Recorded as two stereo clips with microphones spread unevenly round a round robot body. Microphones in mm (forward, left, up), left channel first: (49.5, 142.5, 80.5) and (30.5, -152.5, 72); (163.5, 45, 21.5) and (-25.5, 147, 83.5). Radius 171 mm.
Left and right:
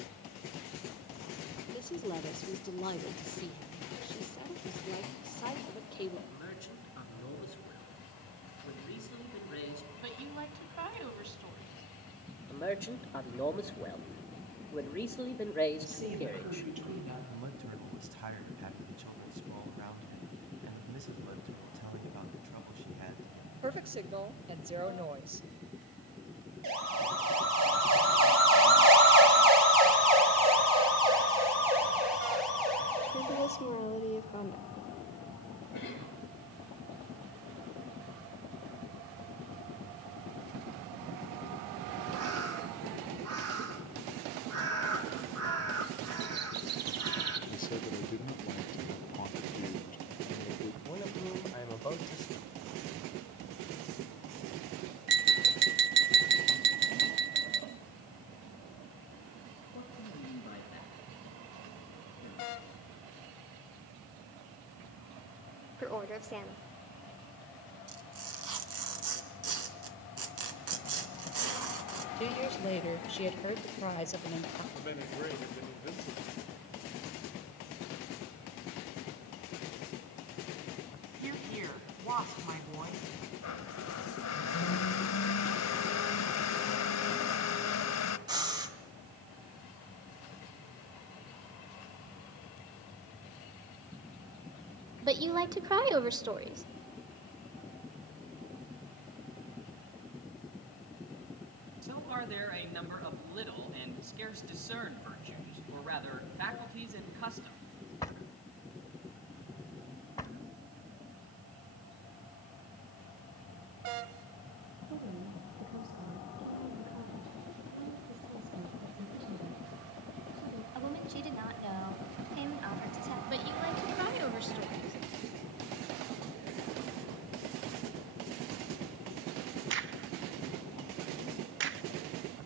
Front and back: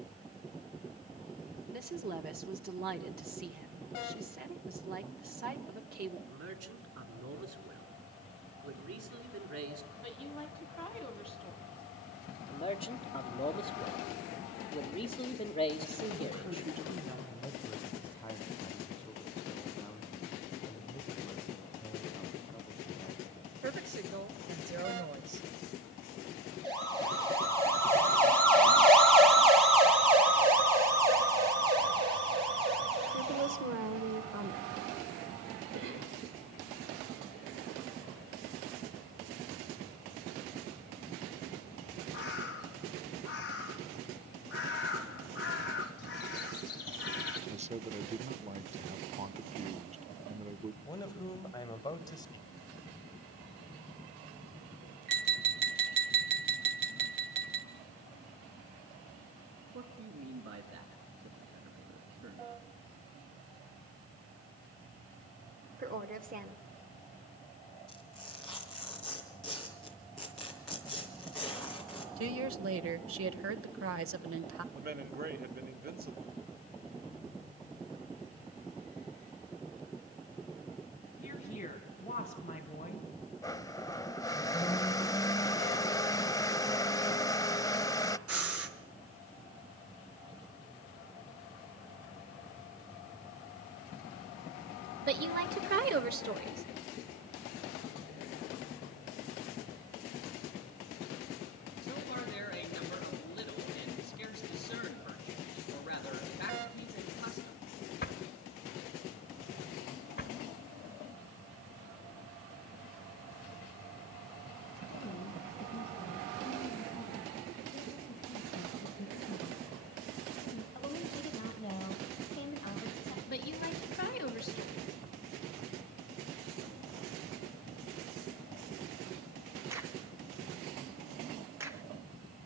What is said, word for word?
Missus Levice was delighted to see him. She said it was like the sight of a king. The merchant of Roswell, who had recently been raised. But you like to cry over stories. The merchant of Roswell, who had recently been raised in peerage. Now much merchant was tired of having the children stroll around, and Missus Merchant telling about the trouble she had. Perfect signal and zero noise. Scrupulous morality of conduct. I said that I did not like to have quantities used, and that I would. One of whom I am about to speak. What do you mean by that? Per order of Sammy. Two years later, she had heard the cries of an entire. The men in gray had been invisible. Here, here, Wasp, my boy. But you like to cry over stories. So are there a number of little and scarce discerned virtues, or rather, faculties and customs. A woman she did not know, him Albert to tell. But you like to cry over stories.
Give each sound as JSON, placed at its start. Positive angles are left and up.
{"t": 1.7, "sound": "a woman speaking", "azimuth_deg": 145, "distance_m": 1.4}
{"t": 6.3, "sound": "a man speaking", "azimuth_deg": 140, "distance_m": 4.0}
{"t": 10.0, "sound": "a woman speaking", "azimuth_deg": -105, "distance_m": 3.0}
{"t": 12.5, "sound": "a man speaking", "azimuth_deg": 5, "distance_m": 1.3}
{"t": 15.8, "sound": "a woman speaking", "azimuth_deg": -160, "distance_m": 10.0}
{"t": 17.3, "sound": "a man speaking", "azimuth_deg": -105, "distance_m": 2.0}
{"t": 23.6, "sound": "a woman speaking", "azimuth_deg": -160, "distance_m": 1.3}
{"t": 26.6, "sound": "a siren", "azimuth_deg": -125, "distance_m": 8.0}
{"t": 33.0, "sound": "a woman speaking", "azimuth_deg": 145, "distance_m": 1.3}
{"t": 35.7, "sound": "a cough", "azimuth_deg": 140, "distance_m": 8.5}
{"t": 42.1, "sound": "a bird", "azimuth_deg": -55, "distance_m": 3.0}
{"t": 47.5, "sound": "a man speaking", "azimuth_deg": 95, "distance_m": 0.9}
{"t": 50.8, "sound": "a man speaking", "azimuth_deg": 15, "distance_m": 1.9}
{"t": 55.1, "sound": "tapping", "azimuth_deg": -150, "distance_m": 1.9}
{"t": 59.7, "sound": "a man speaking", "azimuth_deg": 150, "distance_m": 4.0}
{"t": 65.8, "sound": "a woman speaking", "azimuth_deg": 180, "distance_m": 1.3}
{"t": 67.9, "sound": "tearing paper", "azimuth_deg": -115, "distance_m": 3.5}
{"t": 72.2, "sound": "a woman speaking", "azimuth_deg": 150, "distance_m": 1.6}
{"t": 74.7, "sound": "a man speaking", "azimuth_deg": 115, "distance_m": 1.7}
{"t": 81.2, "sound": "a woman speaking", "azimuth_deg": -90, "distance_m": 4.0}
{"t": 83.4, "sound": "a blender", "azimuth_deg": 50, "distance_m": 1.2}
{"t": 88.3, "sound": "breathing", "azimuth_deg": -170, "distance_m": 3.0}
{"t": 95.0, "sound": "a woman speaking", "azimuth_deg": -165, "distance_m": 1.2}
{"t": 101.8, "sound": "a man speaking", "azimuth_deg": -55, "distance_m": 3.5}
{"t": 108.0, "sound": "a drawer", "azimuth_deg": 5, "distance_m": 1.4}
{"t": 114.9, "sound": "a woman speaking", "azimuth_deg": -75, "distance_m": 4.0}
{"t": 120.8, "sound": "a woman speaking", "azimuth_deg": -90, "distance_m": 3.0}
{"t": 123.3, "sound": "a woman speaking", "azimuth_deg": -50, "distance_m": 2.5}
{"t": 129.7, "sound": "a crack", "azimuth_deg": -115, "distance_m": 0.5}